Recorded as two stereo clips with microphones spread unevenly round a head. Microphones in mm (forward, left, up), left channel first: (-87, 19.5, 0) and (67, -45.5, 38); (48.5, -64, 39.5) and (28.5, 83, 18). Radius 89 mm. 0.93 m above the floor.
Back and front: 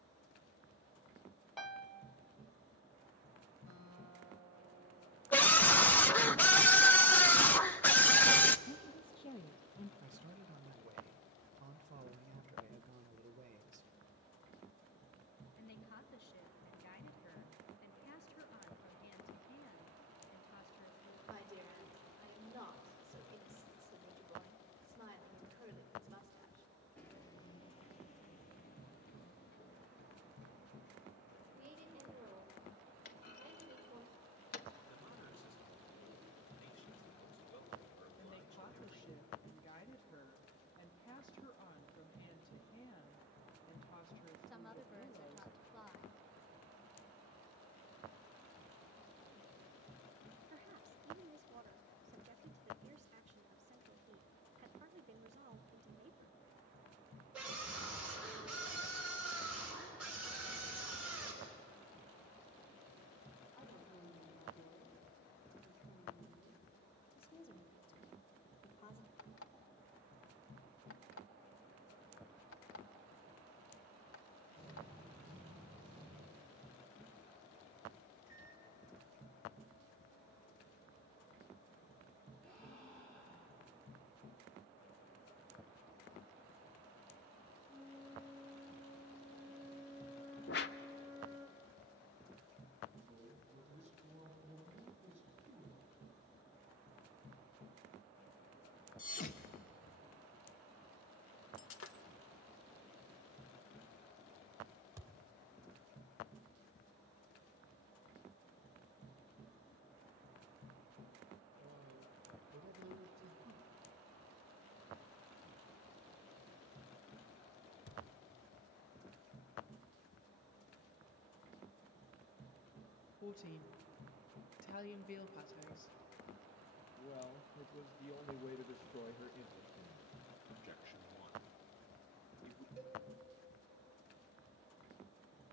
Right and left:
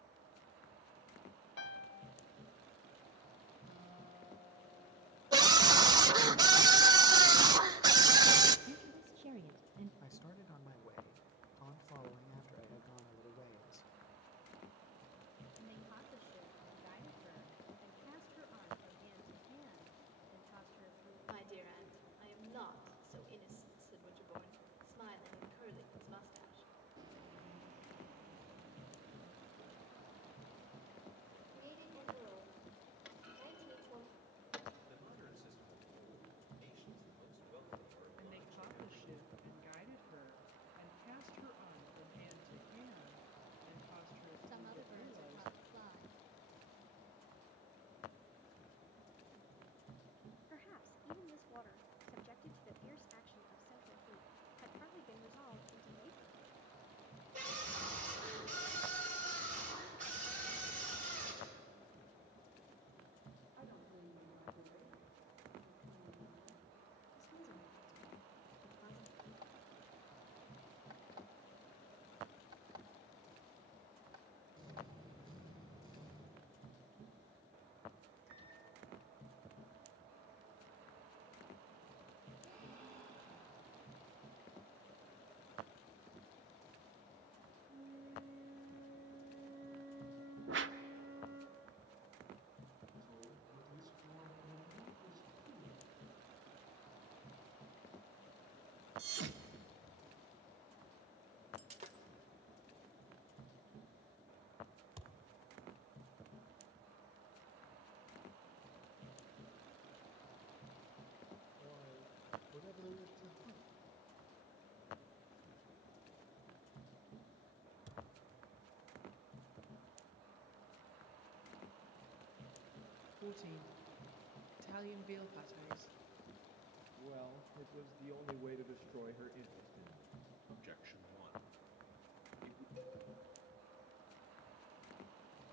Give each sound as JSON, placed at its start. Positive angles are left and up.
{"t": 1.6, "sound": "a piano", "azimuth_deg": -110, "distance_m": 0.8}
{"t": 3.7, "sound": "a guitar", "azimuth_deg": 110, "distance_m": 8.5}
{"t": 5.3, "sound": "a scream", "azimuth_deg": 110, "distance_m": 0.7}
{"t": 8.7, "sound": "a woman speaking", "azimuth_deg": 115, "distance_m": 0.8}
{"t": 10.0, "sound": "a man speaking", "azimuth_deg": -20, "distance_m": 0.9}
{"t": 15.6, "sound": "a woman speaking", "azimuth_deg": 175, "distance_m": 1.7}
{"t": 21.3, "sound": "a woman speaking", "azimuth_deg": 50, "distance_m": 3.0}
{"t": 27.0, "sound": "footsteps", "azimuth_deg": 50, "distance_m": 0.9}
{"t": 31.6, "sound": "a woman speaking", "azimuth_deg": 30, "distance_m": 4.0}
{"t": 33.0, "sound": "a clunk", "azimuth_deg": 180, "distance_m": 1.3}
{"t": 34.9, "sound": "a man speaking", "azimuth_deg": 145, "distance_m": 4.5}
{"t": 38.2, "sound": "a woman speaking", "azimuth_deg": 100, "distance_m": 1.9}
{"t": 44.5, "sound": "a woman speaking", "azimuth_deg": 70, "distance_m": 0.9}
{"t": 50.5, "sound": "a woman speaking", "azimuth_deg": 5, "distance_m": 0.7}
{"t": 57.3, "sound": "a scream", "azimuth_deg": 65, "distance_m": 5.5}
{"t": 63.6, "sound": "a woman speaking", "azimuth_deg": 80, "distance_m": 3.5}
{"t": 67.2, "sound": "a woman speaking", "azimuth_deg": -155, "distance_m": 1.9}
{"t": 69.2, "sound": "an alarm clock", "azimuth_deg": 165, "distance_m": 1.4}
{"t": 74.5, "sound": "an explosion", "azimuth_deg": 35, "distance_m": 7.5}
{"t": 78.3, "sound": "a microwave", "azimuth_deg": 115, "distance_m": 4.5}
{"t": 82.4, "sound": "a gasp", "azimuth_deg": 70, "distance_m": 9.0}
{"t": 87.7, "sound": "a flute", "azimuth_deg": 80, "distance_m": 3.5}
{"t": 90.5, "sound": "a whoosh", "azimuth_deg": 120, "distance_m": 0.8}
{"t": 93.0, "sound": "a man speaking", "azimuth_deg": 35, "distance_m": 7.0}
{"t": 99.0, "sound": "a thud", "azimuth_deg": 105, "distance_m": 1.0}
{"t": 101.5, "sound": "breaking glass", "azimuth_deg": 155, "distance_m": 1.4}
{"t": 105.0, "sound": "a thud", "azimuth_deg": 45, "distance_m": 1.3}
{"t": 111.6, "sound": "a man speaking", "azimuth_deg": 15, "distance_m": 0.9}
{"t": 117.9, "sound": "a thud", "azimuth_deg": 120, "distance_m": 2.5}
{"t": 123.2, "sound": "a woman speaking", "azimuth_deg": 120, "distance_m": 1.2}
{"t": 127.0, "sound": "a man speaking", "azimuth_deg": 120, "distance_m": 0.8}
{"t": 130.5, "sound": "a man speaking", "azimuth_deg": 105, "distance_m": 2.0}
{"t": 132.8, "sound": "a cowbell", "azimuth_deg": 60, "distance_m": 3.5}